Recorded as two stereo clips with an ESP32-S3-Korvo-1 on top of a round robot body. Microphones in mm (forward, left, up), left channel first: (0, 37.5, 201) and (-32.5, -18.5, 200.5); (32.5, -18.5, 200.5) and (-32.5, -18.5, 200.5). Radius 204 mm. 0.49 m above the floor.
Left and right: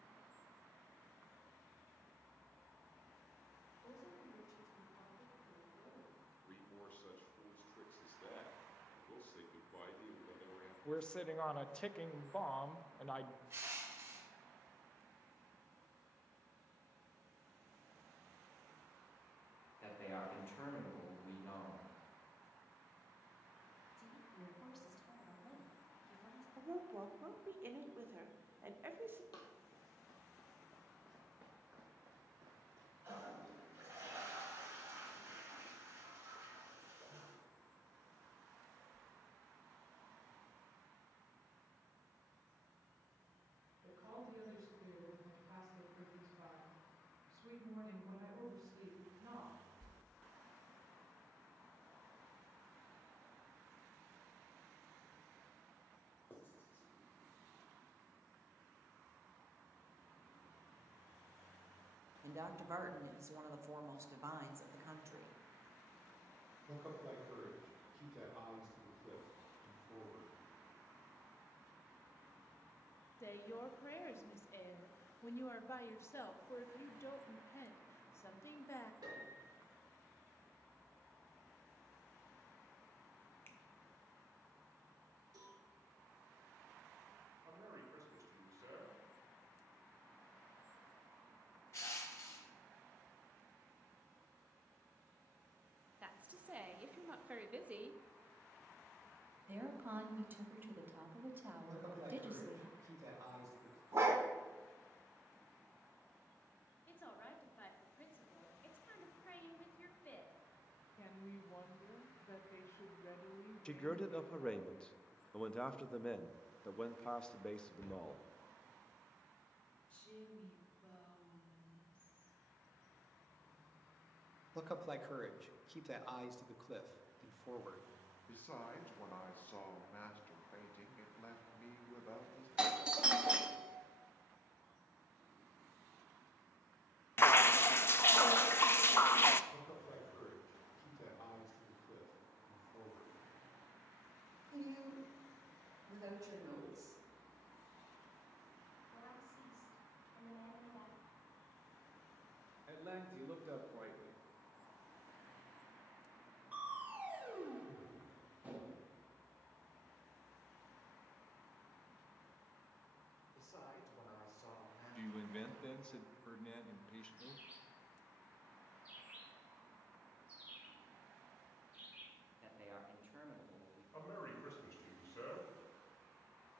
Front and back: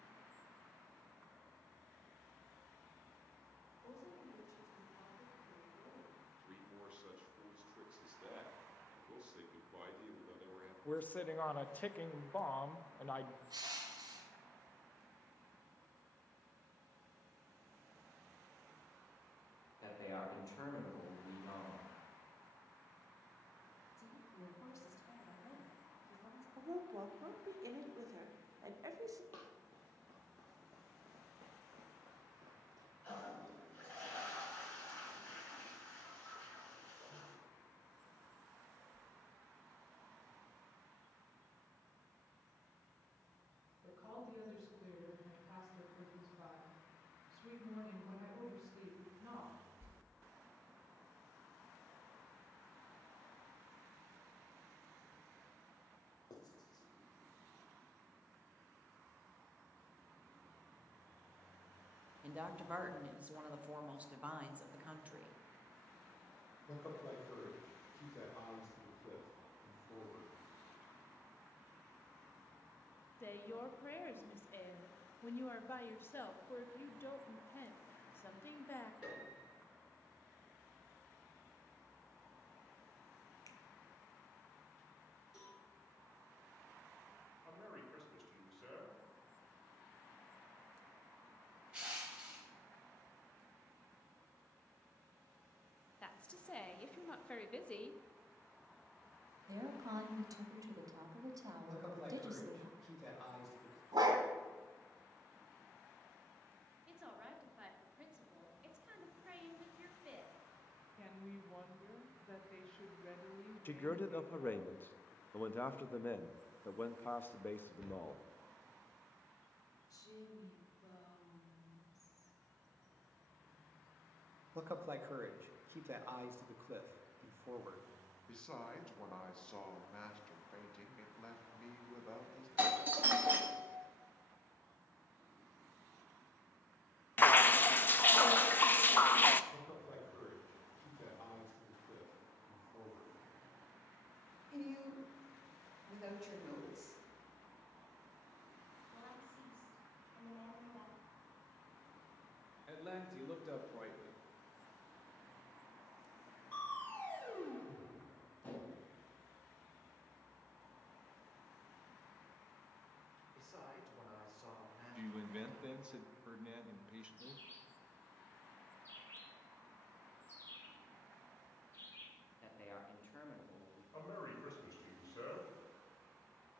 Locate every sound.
3.8 s a woman speaking: 35° left, 3 m
6.4 s a man speaking: 110° left, 1.6 m
10.8 s a man speaking: 5° left, 0.7 m
13.5 s crushing: 170° right, 1.0 m
19.8 s a man speaking: 10° left, 1.9 m
24.0 s a woman speaking: 25° right, 1.9 m
26.6 s a woman speaking: 170° right, 1.1 m
29.3 s running footsteps: 60° left, 1.3 m; by 34.0 s 135° right, 1.8 m
33.0 s a toilet flushing: 65° right, 3.5 m
38.9 s a whoosh: 40° right, 0.7 m
43.8 s a woman speaking: 95° right, 4 m
49.8 s a whoosh: 125° right, 1.1 m
56.3 s writing: straight ahead, 1.2 m
62.2 s a woman speaking: 120° right, 1.1 m
66.7 s a man speaking: 55° right, 2.5 m
73.2 s a woman speaking: 35° left, 0.9 m
79.0 s a piano: 105° right, 4 m
83.5 s a finger snap: 10° left, 1.2 m
85.3 s a cowbell: 100° right, 3.5 m
87.5 s a man speaking: 90° right, 2.5 m
91.7 s crushing: 105° left, 0.9 m
96.0 s a woman speaking: 65° right, 0.9 m
99.5 s a woman speaking: 175° right, 1.3 m
101.7 s a man speaking: 90° right, 3.5 m
103.9 s a dog barking: 165° right, 1.0 m
106.9 s a woman speaking: 105° left, 1.5 m
111.0 s a woman speaking: 70° left, 0.8 m
113.7 s a man speaking: straight ahead, 0.7 m
117.8 s a cupboard door: 95° left, 2 m
119.9 s a woman speaking: 10° right, 2 m
124.5 s a man speaking: 150° left, 1.0 m
128.3 s a man speaking: 60° left, 1.2 m
132.6 s a doorbell: straight behind, 1.2 m
137.2 s dripping: 40° left, 0.5 m
139.5 s a man speaking: 50° left, 2.5 m
144.5 s a woman speaking: 95° right, 3 m
148.9 s a woman speaking: 70° left, 3 m
152.7 s a man speaking: 95° right, 1.1 m
156.5 s crushing: 60° right, 1.5 m
163.3 s a man speaking: 85° left, 2 m
164.9 s a man speaking: 120° left, 0.9 m
167.2 s a bird: 55° right, 2.5 m
172.4 s a man speaking: 60° right, 1.2 m
173.9 s a man speaking: 20° left, 3 m